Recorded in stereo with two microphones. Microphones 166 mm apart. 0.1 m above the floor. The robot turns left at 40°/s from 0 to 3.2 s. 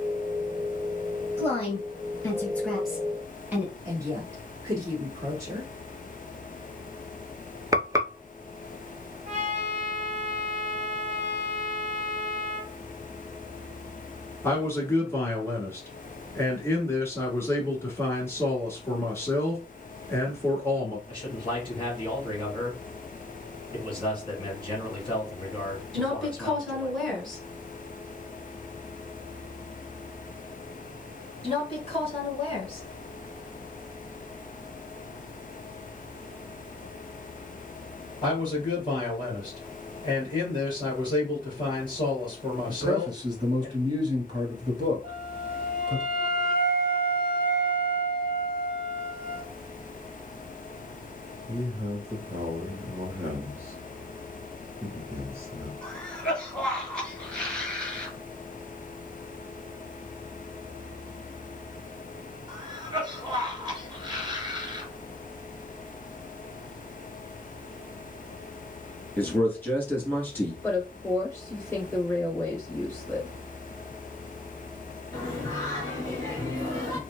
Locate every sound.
1.4 s a woman speaking: 40° left (ahead or behind), 1.6 m; by 3.7 s 10° right (ahead or behind), 1.6 m
3.9 s a woman speaking: 20° right (ahead or behind), 1.3 m
7.7 s frying: 20° right (ahead or behind), 0.5 m
9.2 s a trumpet: 50° right (ahead or behind), 1.0 m
14.4 s a man speaking: 15° left (ahead or behind), 1.1 m
21.1 s a man speaking: 30° left (ahead or behind), 2 m
25.9 s a woman speaking: centre (ahead or behind), 1.7 m
31.4 s a woman speaking: 35° left (ahead or behind), 1.7 m
38.2 s a man speaking: 25° left (ahead or behind), 2.5 m
42.7 s a man speaking: 25° right (ahead or behind), 1.5 m
45.0 s a flute: 65° left (ahead or behind), 1.2 m
51.5 s a man speaking: 15° right (ahead or behind), 1.3 m
55.8 s a cough: 5° left (ahead or behind), 1.7 m
62.5 s a cough: 25° right (ahead or behind), 1.2 m
69.2 s a man speaking: 10° left (ahead or behind), 1.2 m
70.6 s a woman speaking: 15° left (ahead or behind), 1.8 m
75.1 s singing: 20° left (ahead or behind), 1.6 m